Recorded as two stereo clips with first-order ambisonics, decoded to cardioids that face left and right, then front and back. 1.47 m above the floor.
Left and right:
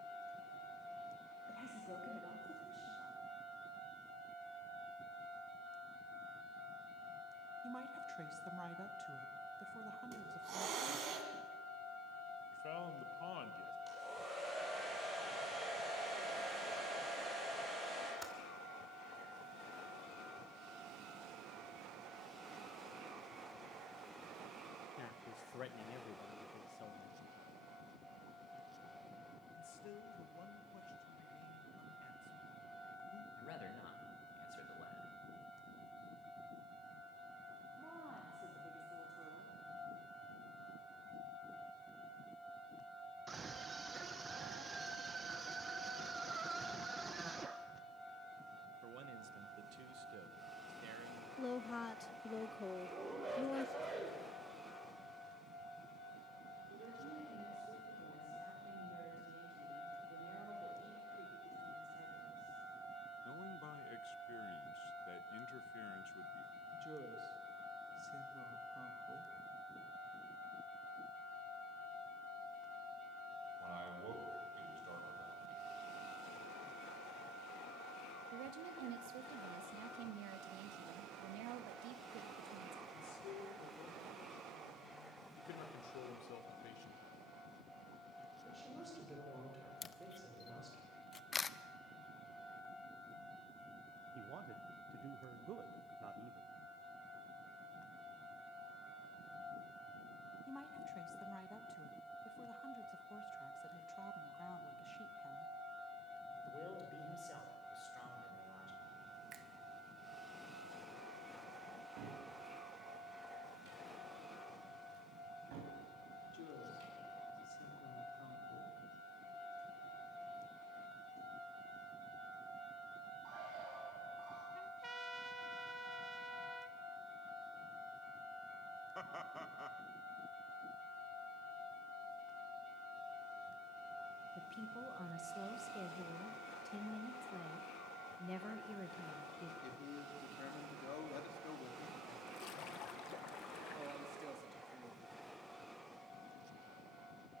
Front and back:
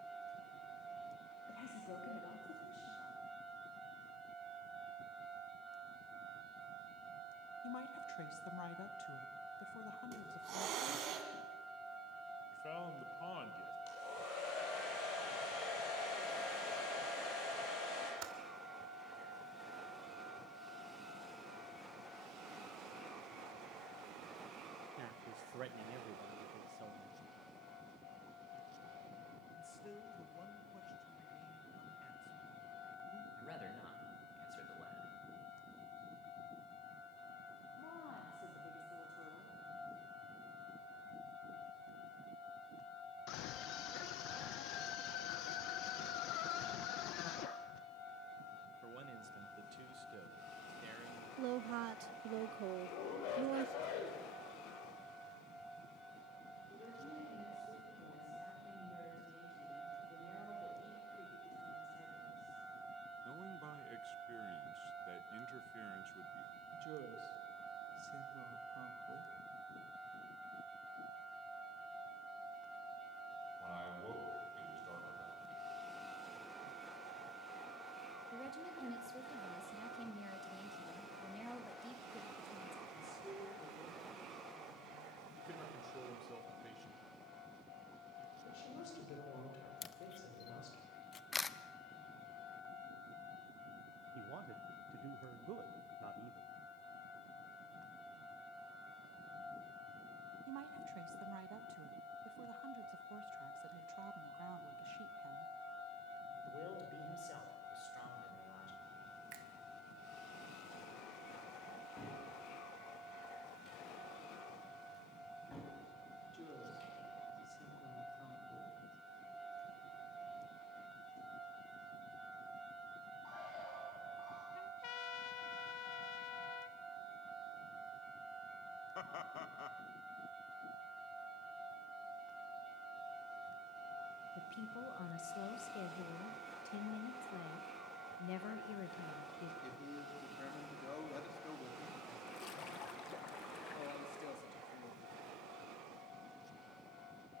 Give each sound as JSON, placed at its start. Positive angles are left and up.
{"t": 1.5, "sound": "a woman speaking", "azimuth_deg": 15, "distance_m": 4.0}
{"t": 7.6, "sound": "a woman speaking", "azimuth_deg": -10, "distance_m": 1.4}
{"t": 10.1, "sound": "a hiss", "azimuth_deg": -135, "distance_m": 3.5}
{"t": 12.5, "sound": "a man speaking", "azimuth_deg": 60, "distance_m": 1.7}
{"t": 13.9, "sound": "a hair dryer", "azimuth_deg": -5, "distance_m": 8.5}
{"t": 18.2, "sound": "typing on a keyboard", "azimuth_deg": -175, "distance_m": 2.5}
{"t": 25.0, "sound": "a man speaking", "azimuth_deg": 140, "distance_m": 1.0}
{"t": 29.5, "sound": "a man speaking", "azimuth_deg": 75, "distance_m": 1.9}
{"t": 33.4, "sound": "a man speaking", "azimuth_deg": 75, "distance_m": 2.5}
{"t": 37.8, "sound": "a woman speaking", "azimuth_deg": -10, "distance_m": 3.0}
{"t": 43.3, "sound": "a scream", "azimuth_deg": -20, "distance_m": 0.8}
{"t": 48.8, "sound": "a man speaking", "azimuth_deg": -130, "distance_m": 1.4}
{"t": 51.4, "sound": "a woman speaking", "azimuth_deg": 165, "distance_m": 0.5}
{"t": 52.9, "sound": "a shout", "azimuth_deg": -10, "distance_m": 5.0}
{"t": 56.7, "sound": "a woman speaking", "azimuth_deg": -70, "distance_m": 5.5}
{"t": 63.2, "sound": "a man speaking", "azimuth_deg": 120, "distance_m": 1.0}
{"t": 66.7, "sound": "a woman speaking", "azimuth_deg": -160, "distance_m": 2.5}
{"t": 73.6, "sound": "a man speaking", "azimuth_deg": -85, "distance_m": 6.5}
{"t": 78.3, "sound": "a woman speaking", "azimuth_deg": -90, "distance_m": 3.0}
{"t": 82.9, "sound": "a man speaking", "azimuth_deg": 80, "distance_m": 6.0}
{"t": 85.3, "sound": "a man speaking", "azimuth_deg": 100, "distance_m": 3.5}
{"t": 88.5, "sound": "a woman speaking", "azimuth_deg": -10, "distance_m": 5.5}
{"t": 89.8, "sound": "a camera shutter", "azimuth_deg": 40, "distance_m": 0.8}
{"t": 91.3, "sound": "a camera shutter", "azimuth_deg": 50, "distance_m": 0.6}
{"t": 94.2, "sound": "a man speaking", "azimuth_deg": -140, "distance_m": 0.9}
{"t": 100.5, "sound": "a woman speaking", "azimuth_deg": 170, "distance_m": 1.5}
{"t": 106.5, "sound": "a man speaking", "azimuth_deg": 25, "distance_m": 4.5}
{"t": 109.3, "sound": "a finger snap", "azimuth_deg": -150, "distance_m": 1.3}
{"t": 112.0, "sound": "a cupboard door", "azimuth_deg": -75, "distance_m": 8.0}
{"t": 116.2, "sound": "a woman speaking", "azimuth_deg": 75, "distance_m": 3.5}
{"t": 123.2, "sound": "a bird", "azimuth_deg": -50, "distance_m": 8.5}
{"t": 124.5, "sound": "a trumpet", "azimuth_deg": -10, "distance_m": 0.8}
{"t": 128.9, "sound": "laughter", "azimuth_deg": 0, "distance_m": 0.8}
{"t": 134.3, "sound": "a woman speaking", "azimuth_deg": 5, "distance_m": 1.7}
{"t": 139.6, "sound": "a man speaking", "azimuth_deg": 65, "distance_m": 3.0}
{"t": 142.3, "sound": "a splash", "azimuth_deg": 50, "distance_m": 1.3}
{"t": 143.7, "sound": "a man speaking", "azimuth_deg": -10, "distance_m": 3.0}